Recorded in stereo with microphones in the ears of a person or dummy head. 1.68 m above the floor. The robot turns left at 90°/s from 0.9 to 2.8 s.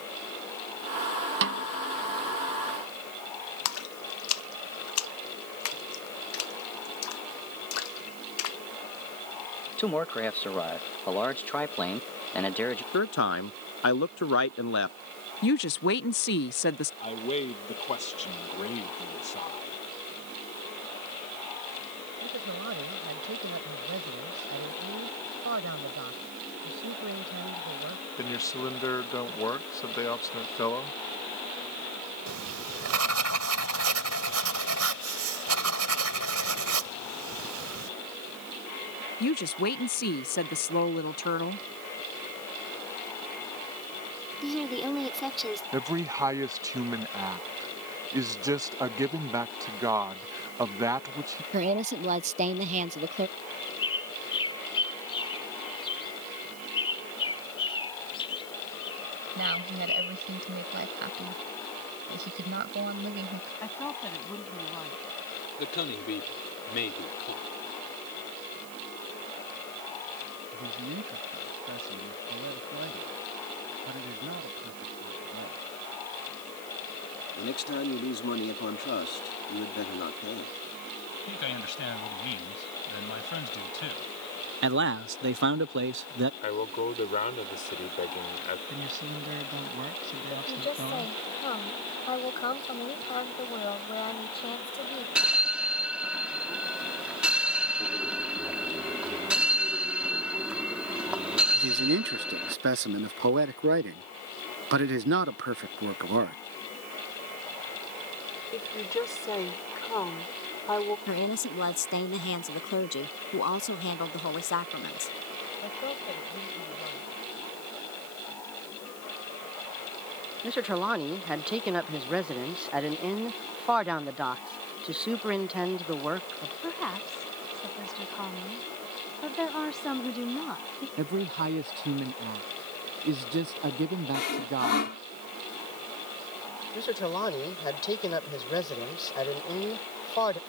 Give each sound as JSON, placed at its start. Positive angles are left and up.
{"t": 1.4, "sound": "a snare drum", "side_deg": -60}
{"t": 3.6, "sound": "a splash", "side_deg": 85}
{"t": 9.8, "sound": "a man speaking", "side_deg": 10}
{"t": 12.9, "sound": "a man speaking", "side_deg": 75}
{"t": 15.4, "sound": "a woman speaking", "side_deg": 50}
{"t": 17.0, "sound": "a man speaking", "side_deg": 35}
{"t": 22.2, "sound": "a man speaking", "side_deg": -70}
{"t": 28.2, "sound": "a man speaking", "side_deg": 20}
{"t": 32.3, "sound": "writing", "side_deg": -85}
{"t": 39.2, "sound": "a woman speaking", "side_deg": 50}
{"t": 44.4, "sound": "a woman speaking", "side_deg": 0}
{"t": 45.7, "sound": "a man speaking", "side_deg": -20}
{"t": 51.5, "sound": "a woman speaking", "side_deg": -40}
{"t": 53.4, "sound": "a bird", "side_deg": 25}
{"t": 59.4, "sound": "a woman speaking", "side_deg": -55}
{"t": 63.6, "sound": "a woman speaking", "side_deg": 15}
{"t": 65.6, "sound": "a man speaking", "side_deg": 55}
{"t": 70.5, "sound": "a man speaking", "side_deg": -55}
{"t": 77.3, "sound": "a man speaking", "side_deg": 55}
{"t": 81.3, "sound": "a man speaking", "side_deg": 70}
{"t": 84.6, "sound": "a man speaking", "side_deg": -60}
{"t": 86.4, "sound": "a man speaking", "side_deg": 40}
{"t": 88.7, "sound": "a man speaking", "side_deg": -40}
{"t": 90.3, "sound": "a woman speaking", "side_deg": 30}
{"t": 95.2, "sound": "a bell", "side_deg": -5}
{"t": 101.5, "sound": "a man speaking", "side_deg": -55}
{"t": 108.5, "sound": "a woman speaking", "side_deg": 15}
{"t": 111.1, "sound": "a woman speaking", "side_deg": 70}
{"t": 115.6, "sound": "a woman speaking", "side_deg": 35}
{"t": 120.4, "sound": "a man speaking", "side_deg": -5}
{"t": 126.6, "sound": "a woman speaking", "side_deg": 5}
{"t": 131.0, "sound": "a man speaking", "side_deg": -55}
{"t": 134.1, "sound": "sawing", "side_deg": 55}
{"t": 136.7, "sound": "a man speaking", "side_deg": 25}